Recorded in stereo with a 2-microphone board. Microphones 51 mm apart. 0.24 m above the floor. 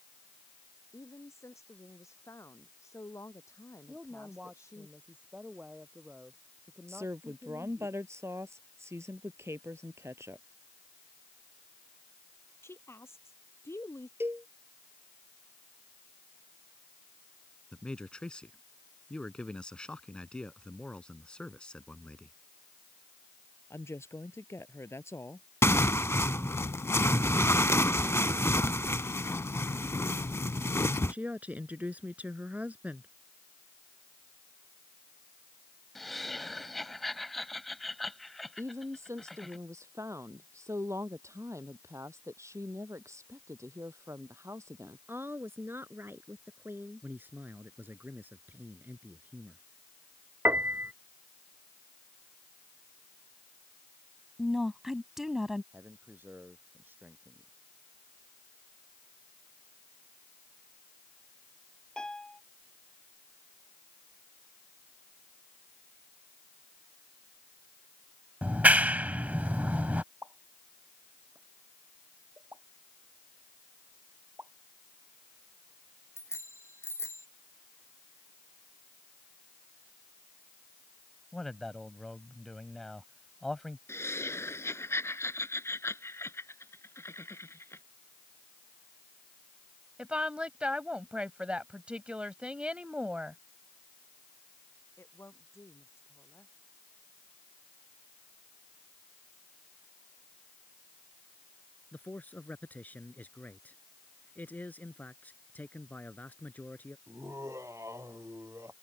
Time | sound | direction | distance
0.9 | a woman speaking | 85° left | ?
3.9 | a woman speaking | 25° right (ahead or behind) | ?
6.9 | a woman speaking | 65° right (ahead or behind) | ?
12.6 | a woman speaking | 60° left (ahead or behind) | ?
14.2 | a cowbell | 55° right (ahead or behind) | ?
17.7 | a man speaking | 20° left (ahead or behind) | ?
23.7 | a woman speaking | 65° left (ahead or behind) | ?
25.6 | tearing paper | 65° left (ahead or behind) | ?
31.1 | a woman speaking | 30° right (ahead or behind) | ?
36.0 | laughter | centre (ahead or behind) | ?
38.6 | a woman speaking | 80° right | ?
45.1 | a woman speaking | 55° right (ahead or behind) | ?
47.0 | a man speaking | 40° right (ahead or behind) | ?
50.5 | a piano | 40° right (ahead or behind) | ?
54.4 | a woman speaking | 5° right (ahead or behind) | ?
55.7 | a man speaking | 40° right (ahead or behind) | ?
62.0 | a piano | 15° left (ahead or behind) | ?
68.4 | a clap | 35° right (ahead or behind) | ?
70.2 | a pop | 60° right (ahead or behind) | ?
76.2 | a bicycle bell | 65° left (ahead or behind) | ?
81.3 | a man speaking | 5° left (ahead or behind) | ?
83.9 | laughter | 65° left (ahead or behind) | ?
90.0 | a woman speaking | 25° right (ahead or behind) | ?
95.0 | a woman speaking | 60° left (ahead or behind) | ?
101.9 | a man speaking | 35° left (ahead or behind) | ?
107.1 | laughter | 75° right (ahead or behind) | ?